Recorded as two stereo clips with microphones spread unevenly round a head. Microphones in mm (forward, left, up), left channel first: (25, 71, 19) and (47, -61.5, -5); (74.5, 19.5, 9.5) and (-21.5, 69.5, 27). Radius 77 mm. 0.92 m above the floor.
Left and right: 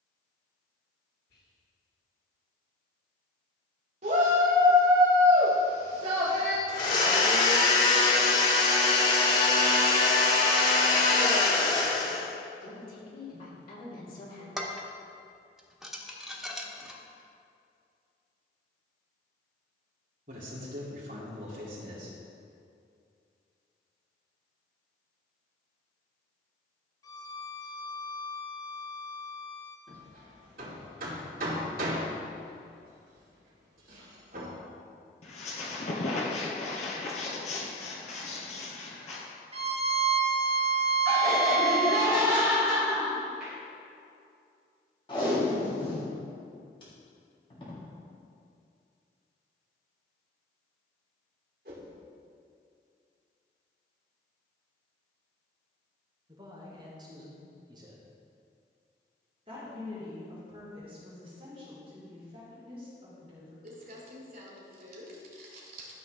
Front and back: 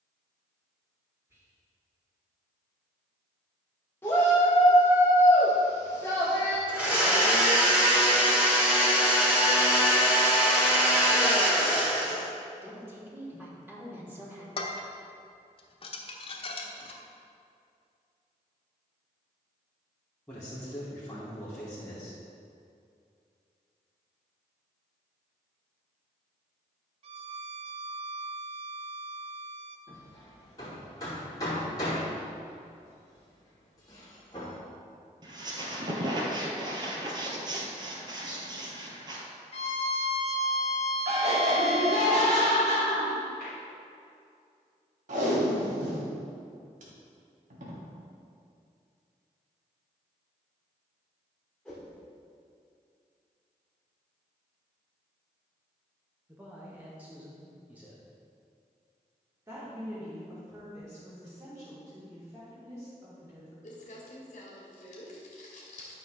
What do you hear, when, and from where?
1.3 s whispering: 85° left, 3.5 m
4.0 s a shout: 95° right, 1.0 m
6.7 s a blender: 75° left, 3 m
12.6 s a woman speaking: 80° left, 3 m
14.6 s dishes clattering: 5° left, 1.1 m
20.3 s a man speaking: 110° right, 2.5 m
27.0 s a violin: 170° left, 0.5 m
29.9 s hammering: 95° right, 2.5 m
35.2 s a squeak: 120° left, 1.6 m
39.5 s a violin: 45° right, 0.9 m
41.0 s laughter: 165° right, 3 m
45.1 s tape being pulled: 165° left, 1.9 m
51.6 s a whoosh: 115° right, 1.7 m
56.3 s a man speaking: 125° right, 1.4 m
59.5 s a woman speaking: 135° right, 3 m
63.6 s crumpling: 65° right, 1.7 m